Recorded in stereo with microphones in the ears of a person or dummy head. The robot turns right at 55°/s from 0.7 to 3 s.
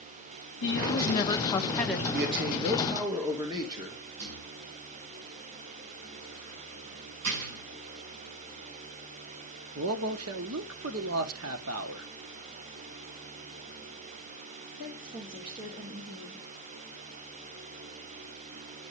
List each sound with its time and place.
0.6 s a woman speaking: 115° left, 1.4 m; by 2.0 s 170° right, 1.4 m
2.1 s a man speaking: 70° right, 1.9 m; by 4.0 s 25° right, 1.9 m
4.2 s a rattle: 85° right, 7.5 m
9.8 s a man speaking: 70° right (ahead or behind), 1.3 m
14.8 s a woman speaking: 50° right (ahead or behind), 4 m